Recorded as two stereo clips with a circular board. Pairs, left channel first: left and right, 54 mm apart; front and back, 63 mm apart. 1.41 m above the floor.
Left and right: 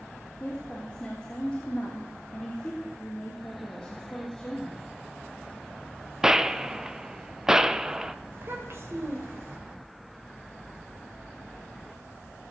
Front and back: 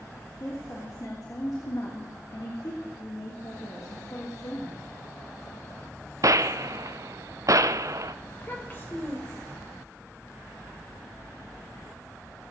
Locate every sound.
0.4 s a woman speaking: 20° left, 3 m
6.2 s a gunshot: 165° right, 0.5 m
8.3 s a child speaking: 55° right, 3 m